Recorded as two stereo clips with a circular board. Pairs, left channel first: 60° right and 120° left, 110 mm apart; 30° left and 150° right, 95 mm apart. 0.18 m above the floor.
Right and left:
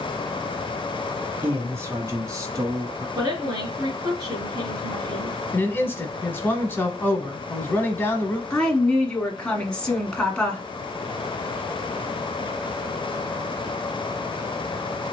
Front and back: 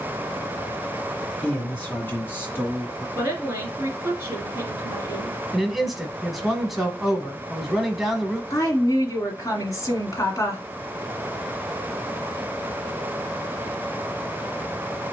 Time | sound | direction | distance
1.4 | a man speaking | 85° left | 1.4 m
3.1 | a woman speaking | 150° left | 2.0 m
5.5 | a man speaking | 65° right | 1.0 m
8.5 | a woman speaking | 15° left | 1.4 m